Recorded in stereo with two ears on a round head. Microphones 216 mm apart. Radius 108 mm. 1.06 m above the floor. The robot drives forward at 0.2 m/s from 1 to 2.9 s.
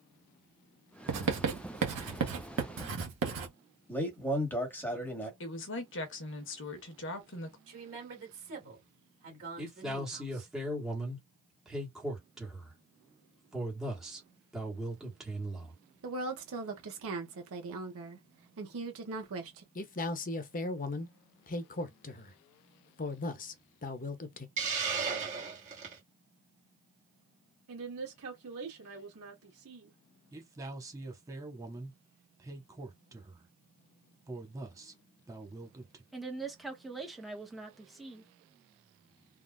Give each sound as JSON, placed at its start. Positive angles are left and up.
{"t": 1.1, "sound": "writing", "side_deg": -80, "distance_m": 1.0}
{"t": 3.9, "sound": "a man speaking", "side_deg": 10, "distance_m": 1.6}
{"t": 5.4, "sound": "a woman speaking", "side_deg": 55, "distance_m": 1.1}
{"t": 7.7, "sound": "a woman speaking", "side_deg": -60, "distance_m": 2.0}
{"t": 9.6, "sound": "a man speaking", "side_deg": 0, "distance_m": 1.3}
{"t": 16.0, "sound": "a woman speaking", "side_deg": -60, "distance_m": 1.1}
{"t": 19.8, "sound": "a man speaking", "side_deg": 35, "distance_m": 0.6}
{"t": 24.6, "sound": "a hiss", "side_deg": -30, "distance_m": 1.2}
{"t": 27.7, "sound": "a woman speaking", "side_deg": -70, "distance_m": 1.6}
{"t": 30.3, "sound": "a man speaking", "side_deg": -15, "distance_m": 0.8}
{"t": 36.1, "sound": "a woman speaking", "side_deg": 0, "distance_m": 0.9}